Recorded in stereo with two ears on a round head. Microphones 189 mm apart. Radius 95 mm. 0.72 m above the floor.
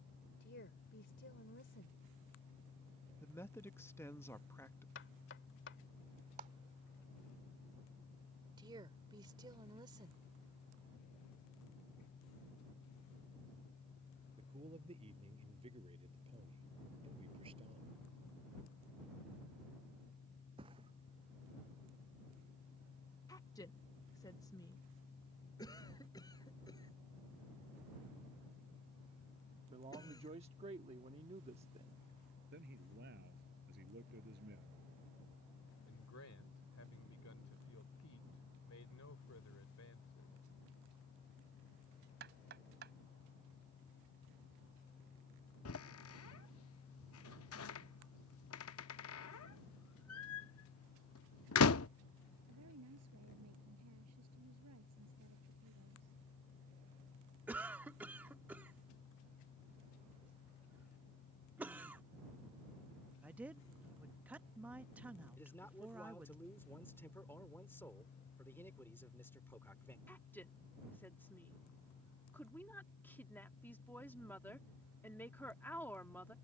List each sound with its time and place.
0.4 s a woman speaking: 60° left (ahead or behind)
3.2 s a man speaking: 10° left (ahead or behind)
5.0 s knocking: 60° left (ahead or behind)
6.4 s a clap: 35° right (ahead or behind)
8.6 s a woman speaking: 20° right (ahead or behind)
14.4 s a man speaking: 25° right (ahead or behind)
20.6 s a thud: 25° right (ahead or behind)
23.3 s a woman speaking: 15° left (ahead or behind)
25.6 s a cough: 20° left (ahead or behind)
29.7 s a man speaking: 30° right (ahead or behind)
32.5 s a man speaking: 50° right (ahead or behind)
35.9 s a man speaking: 75° left (ahead or behind)
42.2 s knocking: 50° right (ahead or behind)
45.6 s a door slam: 70° left (ahead or behind)
52.5 s a woman speaking: 85° right
57.5 s a cough: 10° right (ahead or behind)
63.2 s a woman speaking: 5° right (ahead or behind)
65.4 s a man speaking: 10° left (ahead or behind)
70.1 s a woman speaking: 10° left (ahead or behind)